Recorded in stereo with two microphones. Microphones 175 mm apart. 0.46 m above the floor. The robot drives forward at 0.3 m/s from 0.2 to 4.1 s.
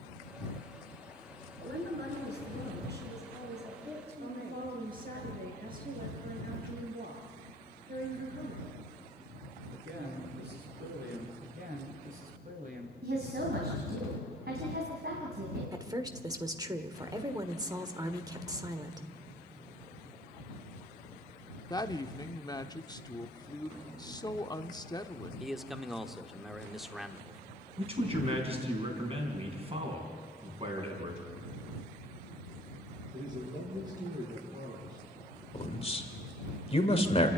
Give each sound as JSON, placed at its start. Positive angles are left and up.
{"t": 1.6, "sound": "a woman speaking", "side_deg": -80, "distance_m": 6.5}
{"t": 4.2, "sound": "a woman speaking", "side_deg": -55, "distance_m": 6.5}
{"t": 9.7, "sound": "a man speaking", "side_deg": -80, "distance_m": 7.0}
{"t": 11.4, "sound": "a man speaking", "side_deg": -55, "distance_m": 2.5}
{"t": 13.0, "sound": "a woman speaking", "side_deg": -75, "distance_m": 3.0}
{"t": 15.7, "sound": "a woman speaking", "side_deg": -20, "distance_m": 1.3}
{"t": 21.7, "sound": "a woman speaking", "side_deg": 25, "distance_m": 0.7}
{"t": 25.4, "sound": "a man speaking", "side_deg": 0, "distance_m": 0.9}
{"t": 27.8, "sound": "a man speaking", "side_deg": -35, "distance_m": 4.0}
{"t": 33.1, "sound": "a man speaking", "side_deg": -45, "distance_m": 5.5}
{"t": 35.5, "sound": "a man speaking", "side_deg": 35, "distance_m": 2.0}